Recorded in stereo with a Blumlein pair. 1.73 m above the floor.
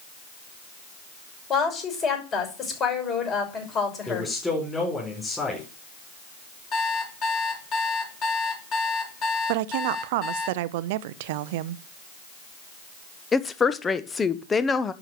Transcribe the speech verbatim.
While she sat thus, the squire rode up and called to her. There was still no one in sight. But I cannot promise that I will never tell him. It's first-rate soup. They know how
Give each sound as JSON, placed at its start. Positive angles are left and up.
{"t": 1.5, "sound": "a woman speaking", "azimuth_deg": 25, "distance_m": 5.5}
{"t": 4.1, "sound": "a man speaking", "azimuth_deg": 10, "distance_m": 4.5}
{"t": 6.7, "sound": "an alarm clock", "azimuth_deg": 30, "distance_m": 2.5}
{"t": 9.5, "sound": "a woman speaking", "azimuth_deg": -50, "distance_m": 0.8}
{"t": 13.3, "sound": "a woman speaking", "azimuth_deg": 15, "distance_m": 1.1}